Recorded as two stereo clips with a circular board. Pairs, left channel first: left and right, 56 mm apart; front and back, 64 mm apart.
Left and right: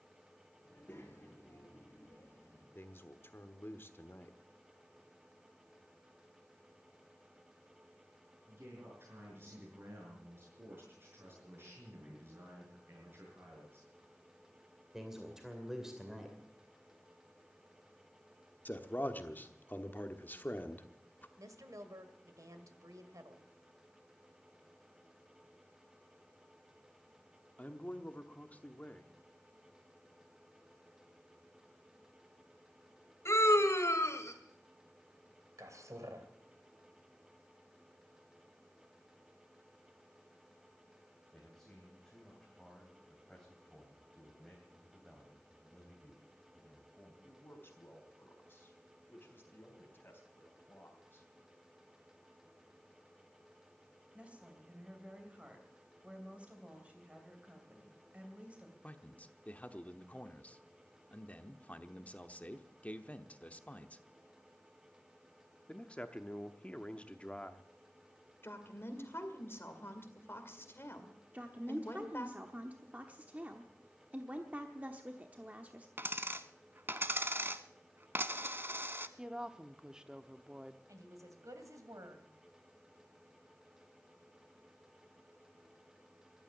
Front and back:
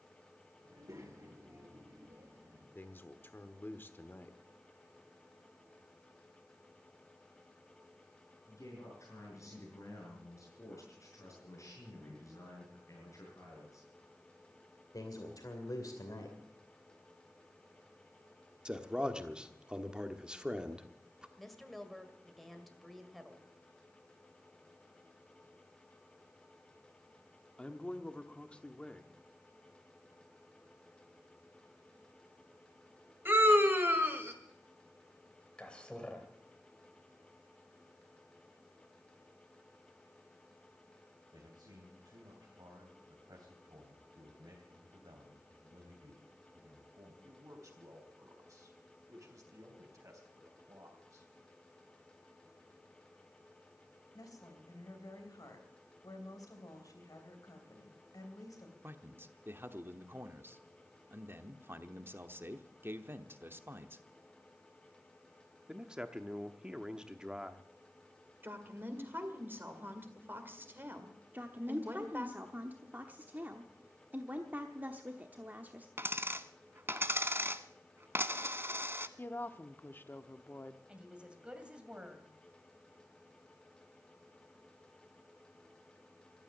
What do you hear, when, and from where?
0.6 s a child speaking: 150° left, 5.5 m; by 2.6 s 135° left, 5.5 m
2.8 s a man speaking: 55° left, 1.1 m
8.5 s a man speaking: 40° right, 6.5 m
14.9 s a man speaking: 10° right, 2.5 m
18.6 s a man speaking: 115° left, 1.2 m
21.4 s a woman speaking: 90° right, 1.8 m
27.6 s a man speaking: 60° left, 1.0 m
33.2 s a scream: 125° left, 2.0 m
35.6 s a man speaking: 75° right, 2.5 m
41.3 s a man speaking: 175° left, 3.5 m
47.2 s a man speaking: 145° left, 4 m
54.1 s a woman speaking: 20° right, 3 m
58.8 s a man speaking: 145° left, 1.0 m
65.7 s a man speaking: 125° left, 0.7 m
68.4 s a woman speaking: 130° left, 2 m
71.3 s a woman speaking: 135° right, 1.0 m
76.0 s a dropped coin: 130° right, 0.6 m
79.2 s a woman speaking: 25° right, 0.7 m
80.9 s a woman speaking: 105° right, 2.5 m